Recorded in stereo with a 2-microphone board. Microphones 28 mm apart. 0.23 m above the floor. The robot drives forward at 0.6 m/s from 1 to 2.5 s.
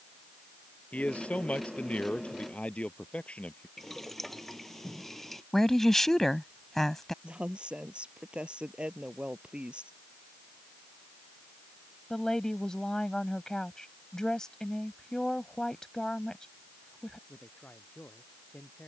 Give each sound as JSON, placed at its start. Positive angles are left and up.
{"t": 0.9, "sound": "a man speaking", "side_deg": 60}
{"t": 3.8, "sound": "boiling", "side_deg": 10}
{"t": 5.5, "sound": "a woman speaking", "side_deg": 10}
{"t": 7.2, "sound": "a woman speaking", "side_deg": -45}
{"t": 12.1, "sound": "a woman speaking", "side_deg": 25}
{"t": 17.3, "sound": "a man speaking", "side_deg": 70}